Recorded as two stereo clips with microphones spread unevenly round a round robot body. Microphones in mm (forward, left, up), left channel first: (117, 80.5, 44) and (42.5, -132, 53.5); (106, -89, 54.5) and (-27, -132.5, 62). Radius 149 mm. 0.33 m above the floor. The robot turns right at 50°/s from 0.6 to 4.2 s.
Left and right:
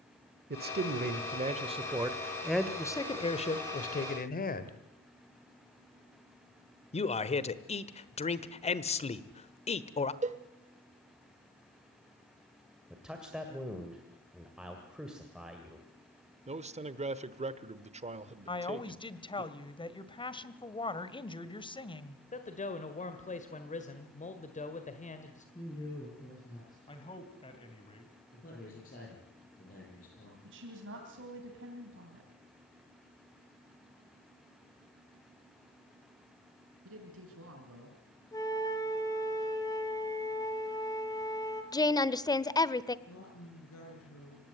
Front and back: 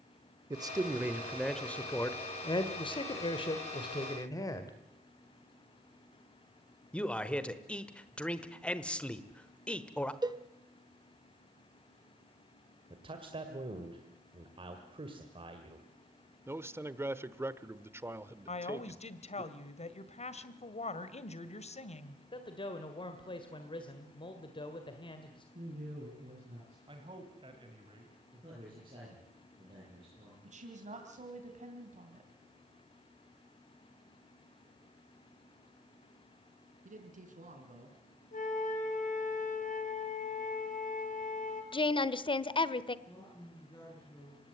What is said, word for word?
It stimulated financial support, and the second airship was taken in hand. You are here to eat, drink, and sleep. Eat, or I... But touch that wound, and I'll crucify you. No stenographic record of the trial had been I taken. Always did tell you that your passion for water injured your singing. Set the dough in a warm place when risen. Mold the dough with the hand and screw I hope, at any rate, that is excited. She is not solely dependent on it. You didn't teach long, though. Jane understands everything.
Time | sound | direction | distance
0.5 | a man speaking | 110° right | 1.4 m
6.9 | a man speaking | 90° left | 1.1 m
10.2 | a cowbell | 135° right | 1.3 m
12.9 | a man speaking | 165° left | 2.0 m
16.5 | a man speaking | 105° right | 1.1 m
18.5 | a woman speaking | 10° left | 1.8 m
22.3 | a man speaking | 40° left | 1.8 m
25.6 | a man speaking | 145° left | 4.5 m
26.9 | a man speaking | 140° left | 2.5 m
28.3 | a man speaking | 130° left | 10 m
30.4 | a woman speaking | 140° right | 3 m
36.9 | a man speaking | 145° right | 4.5 m
38.3 | a flute | 5° right | 3 m
41.7 | a woman speaking | 10° left | 1.0 m
43.1 | a woman speaking | 90° left | 7 m